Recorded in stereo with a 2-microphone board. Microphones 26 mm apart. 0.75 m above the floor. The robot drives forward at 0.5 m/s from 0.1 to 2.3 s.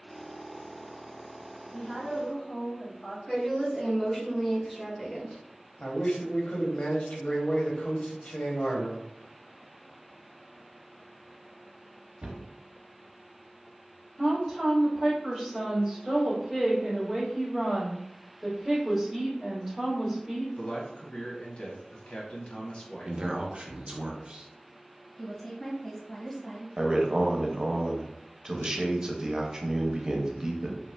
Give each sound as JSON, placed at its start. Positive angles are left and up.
{"t": 1.7, "sound": "a woman speaking", "side_deg": 60, "distance_m": 1.5}
{"t": 3.3, "sound": "a woman speaking", "side_deg": 5, "distance_m": 1.1}
{"t": 5.8, "sound": "a man speaking", "side_deg": 50, "distance_m": 0.8}
{"t": 12.2, "sound": "a cupboard door", "side_deg": -75, "distance_m": 0.9}
{"t": 14.2, "sound": "a woman speaking", "side_deg": -5, "distance_m": 1.8}
{"t": 20.6, "sound": "a man speaking", "side_deg": 50, "distance_m": 1.0}
{"t": 23.1, "sound": "a man speaking", "side_deg": -45, "distance_m": 0.6}
{"t": 25.2, "sound": "a woman speaking", "side_deg": 15, "distance_m": 0.8}
{"t": 26.8, "sound": "a man speaking", "side_deg": -30, "distance_m": 0.5}